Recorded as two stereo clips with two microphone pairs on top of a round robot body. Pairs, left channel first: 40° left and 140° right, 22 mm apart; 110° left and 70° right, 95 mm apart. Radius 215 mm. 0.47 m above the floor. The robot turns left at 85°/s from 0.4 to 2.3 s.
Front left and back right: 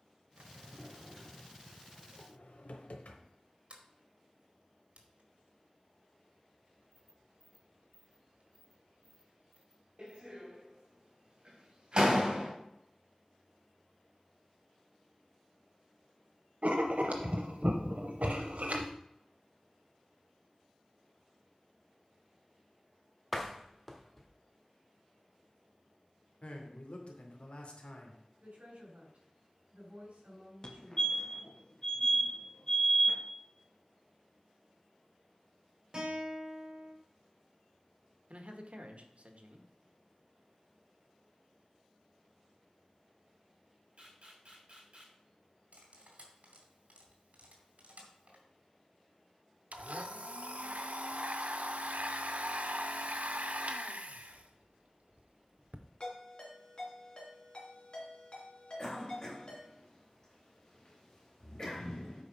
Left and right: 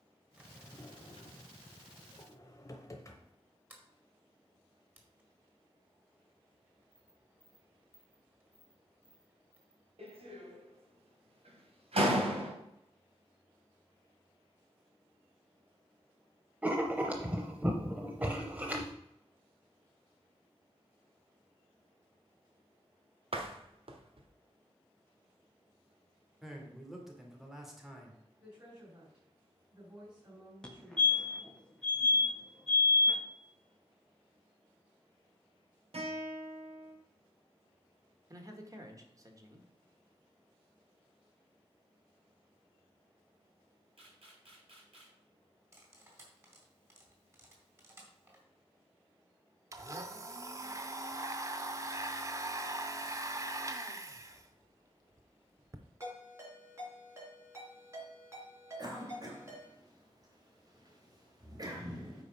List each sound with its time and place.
0.4 s a drawer: 145° right, 0.9 m; by 3.3 s 50° left, 0.9 m
3.7 s a sliding door: 140° right, 2.5 m
10.0 s a door slam: 90° right, 3 m
16.6 s writing: 145° right, 0.6 m
23.3 s a door slam: 45° right, 1.3 m
26.4 s a man speaking: 20° left, 2.5 m
28.4 s a woman speaking: 115° right, 3.5 m
30.6 s a fire alarm: 45° left, 1.9 m
35.9 s a guitar: 85° right, 3.5 m
38.3 s a man speaking: 125° right, 1.7 m
44.0 s a camera shutter: 100° right, 4 m
45.7 s cutlery clinking: 135° right, 3 m
49.7 s a blender: 130° right, 0.6 m
56.0 s a ringtone: 5° right, 3 m
58.8 s a cough: 15° right, 3 m